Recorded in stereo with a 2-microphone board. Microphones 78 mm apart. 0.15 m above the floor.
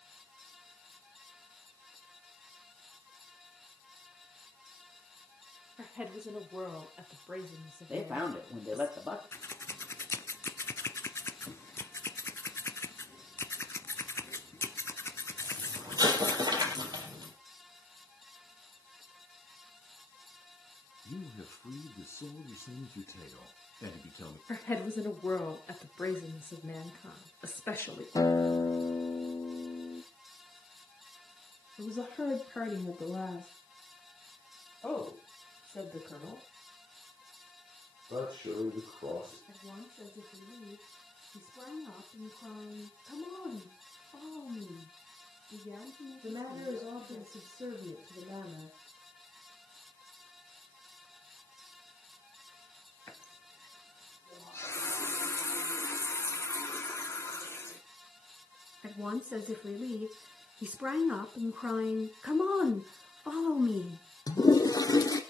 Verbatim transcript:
Her head was in a whirl at the brazenness of They found it when they left the bucket. You have freed the soul you send your tale. And if you tell me... Her head was in a whirl at the brazenness of mankind, especially. It was a herd parting at the last. Oh, said the colonel. But surely the cross... At once, as if relieved, he sprang up and crying, "Come on, follow me." Began to make the matter is often subservient to the manner. At once, as if relieved, he sprang up and crying, "Come on, follow me."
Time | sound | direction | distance
5.8 | a woman speaking | 10° right (ahead or behind) | 4 m
7.9 | a man speaking | 20° right (ahead or behind) | 4.5 m
9.3 | scissors | 35° left (ahead or behind) | 0.9 m
15.4 | an explosion | 60° right (ahead or behind) | 4.5 m
21.1 | a man speaking | 35° left (ahead or behind) | 1.9 m
24.5 | a woman speaking | 25° left (ahead or behind) | 2.5 m
28.1 | a guitar | 45° left (ahead or behind) | 1.0 m
31.8 | a woman speaking | 5° left (ahead or behind) | 1.9 m
34.8 | a woman speaking | 15° left (ahead or behind) | 4 m
38.1 | a man speaking | 70° right (ahead or behind) | 7.5 m
39.5 | a woman speaking | 15° left (ahead or behind) | 4 m
46.2 | a woman speaking | 50° right (ahead or behind) | 3 m
53.1 | a running tap | 35° left (ahead or behind) | 1.9 m
58.8 | a woman speaking | 15° right (ahead or behind) | 2 m
64.3 | a toilet flushing | 55° left (ahead or behind) | 2.0 m